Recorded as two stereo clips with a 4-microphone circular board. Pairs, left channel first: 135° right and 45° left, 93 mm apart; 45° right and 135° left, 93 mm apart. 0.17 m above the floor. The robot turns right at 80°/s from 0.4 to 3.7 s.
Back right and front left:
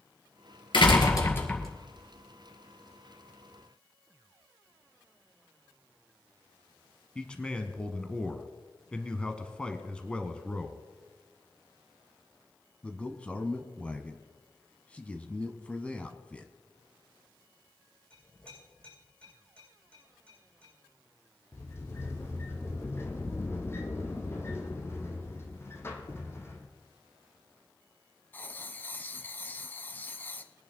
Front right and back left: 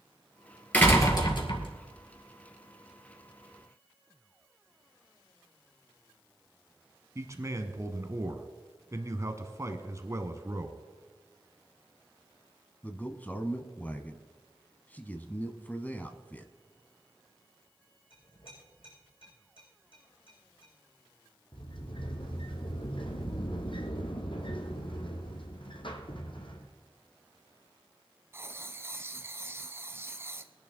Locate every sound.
0.7 s a door slam: 120° right, 2 m; by 1.7 s 45° right, 2 m
7.2 s a man speaking: 155° left, 1.2 m
12.8 s a man speaking: 85° right, 1.0 m
18.1 s a clink: 60° right, 8 m
21.5 s a sliding door: 75° right, 1.7 m
28.3 s writing: 170° left, 0.6 m